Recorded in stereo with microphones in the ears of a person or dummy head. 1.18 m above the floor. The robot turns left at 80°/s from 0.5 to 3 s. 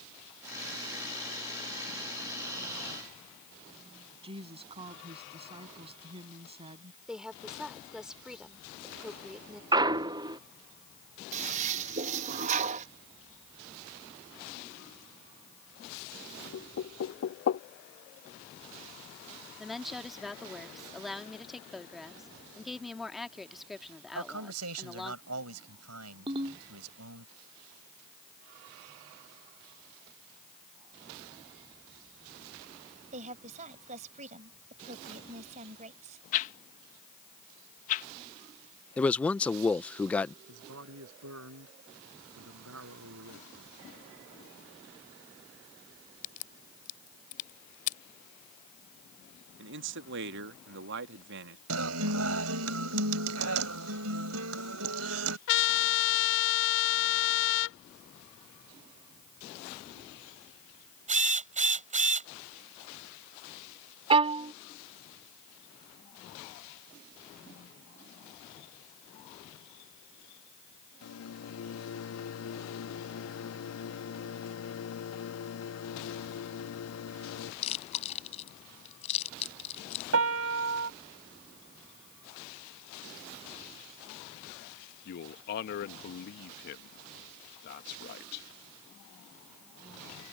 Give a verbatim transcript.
Jesus called his disciples to him and said, "They have besides thus freedom to procreate iniquity." The men showed us about the works, allowing me to take photographs, and gave me a more accurate description of the outlaws. Our conversations and the are not always confined to his own. They have besides thus freedom, appropriateness, and grace. There was once a wolf who got... His body is burned and a marrow ripped. An instant later, and the light had vanished. You'll honor and believe him. That's right.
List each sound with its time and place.
4.2 s a woman speaking: 30° right (ahead or behind)
7.1 s a woman speaking: 5° right (ahead or behind)
9.7 s a clunk: 25° right (ahead or behind)
11.3 s a toilet flushing: 40° right (ahead or behind)
16.5 s knocking: 70° left (ahead or behind)
19.6 s a woman speaking: 5° right (ahead or behind)
24.1 s a man speaking: 85° right
26.3 s a ringtone: 25° right (ahead or behind)
33.1 s a woman speaking: 40° right (ahead or behind)
36.3 s a whoosh: 40° left (ahead or behind)
39.0 s a man speaking: 10° left (ahead or behind)
40.5 s a man speaking: 85° right
46.2 s a crack: 40° left (ahead or behind)
49.6 s a man speaking: 60° right (ahead or behind)
51.7 s a guitar: 85° right
55.5 s a trumpet: 60° left (ahead or behind)
61.1 s a drill: 35° right (ahead or behind)
64.1 s a violin: 30° right (ahead or behind)
71.0 s a microwave: 85° left
77.6 s chewing: 35° left (ahead or behind)
80.1 s a piano: 80° right
85.0 s a man speaking: 50° left (ahead or behind)